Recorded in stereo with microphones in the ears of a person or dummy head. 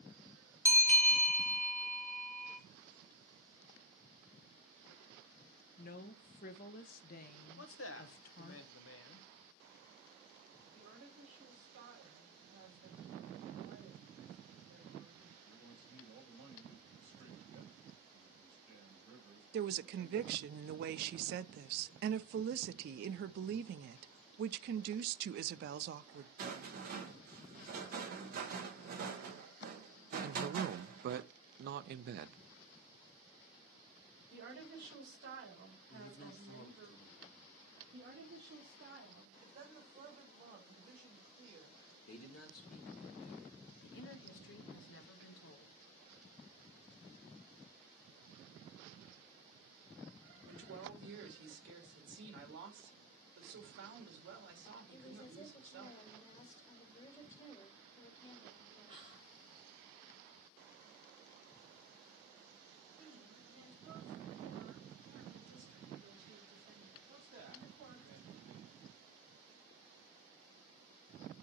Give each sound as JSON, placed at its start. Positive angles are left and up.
{"t": 0.7, "sound": "a bell", "side_deg": 10, "distance_m": 0.9}
{"t": 5.8, "sound": "a woman speaking", "side_deg": 50, "distance_m": 0.9}
{"t": 7.6, "sound": "a man speaking", "side_deg": 75, "distance_m": 0.9}
{"t": 10.7, "sound": "a woman speaking", "side_deg": -45, "distance_m": 5.0}
{"t": 15.4, "sound": "a man speaking", "side_deg": -65, "distance_m": 4.5}
{"t": 19.5, "sound": "a woman speaking", "side_deg": -60, "distance_m": 0.5}
{"t": 26.4, "sound": "a rattle", "side_deg": -50, "distance_m": 1.4}
{"t": 30.2, "sound": "a man speaking", "side_deg": -60, "distance_m": 0.5}
{"t": 34.3, "sound": "a woman speaking", "side_deg": -60, "distance_m": 4.0}
{"t": 35.9, "sound": "a man speaking", "side_deg": 55, "distance_m": 1.8}
{"t": 37.9, "sound": "a woman speaking", "side_deg": -55, "distance_m": 3.0}
{"t": 39.4, "sound": "a woman speaking", "side_deg": -45, "distance_m": 5.0}
{"t": 42.1, "sound": "a man speaking", "side_deg": 85, "distance_m": 2.0}
{"t": 43.8, "sound": "a woman speaking", "side_deg": 75, "distance_m": 1.1}
{"t": 50.4, "sound": "a man speaking", "side_deg": -75, "distance_m": 2.0}
{"t": 54.9, "sound": "a woman speaking", "side_deg": 40, "distance_m": 2.0}
{"t": 58.9, "sound": "whispering", "side_deg": -30, "distance_m": 1.8}
{"t": 63.0, "sound": "a woman speaking", "side_deg": -60, "distance_m": 5.5}
{"t": 67.1, "sound": "a man speaking", "side_deg": -45, "distance_m": 3.0}